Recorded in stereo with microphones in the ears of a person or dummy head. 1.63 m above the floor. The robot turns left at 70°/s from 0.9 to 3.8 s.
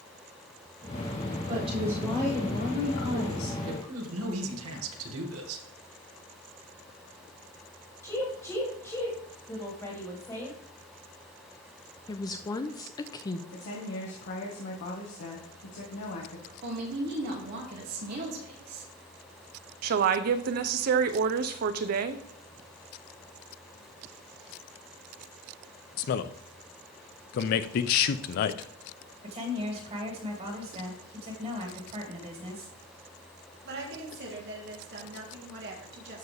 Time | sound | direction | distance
1.5 | a woman speaking | 140° right | 5.5 m
3.6 | a man speaking | 75° right (ahead or behind) | 2.0 m
8.0 | a woman speaking | 15° left (ahead or behind) | 2 m
12.1 | a woman speaking | 20° left (ahead or behind) | 0.7 m
13.5 | a woman speaking | 60° left (ahead or behind) | 1.5 m
16.6 | a woman speaking | 50° right (ahead or behind) | 2.5 m
19.8 | a woman speaking | 50° right (ahead or behind) | 0.7 m
26.0 | a man speaking | 50° left (ahead or behind) | 0.6 m
29.2 | a woman speaking | 35° right (ahead or behind) | 2 m
33.6 | a woman speaking | 65° right (ahead or behind) | 1.8 m